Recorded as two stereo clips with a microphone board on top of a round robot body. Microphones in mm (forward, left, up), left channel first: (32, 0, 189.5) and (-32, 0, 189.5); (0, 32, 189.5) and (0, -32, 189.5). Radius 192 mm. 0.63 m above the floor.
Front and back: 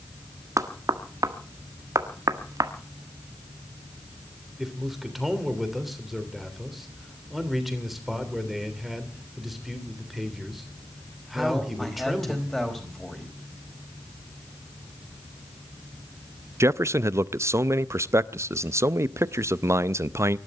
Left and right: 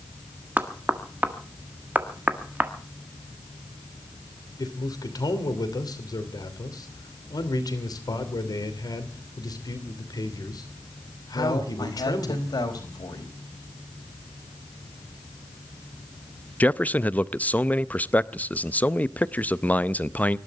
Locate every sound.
0.6 s knocking: 155° right, 1.7 m
4.6 s a man speaking: 95° left, 3 m
11.3 s a woman speaking: 85° left, 4.5 m
16.6 s a man speaking: 150° left, 0.8 m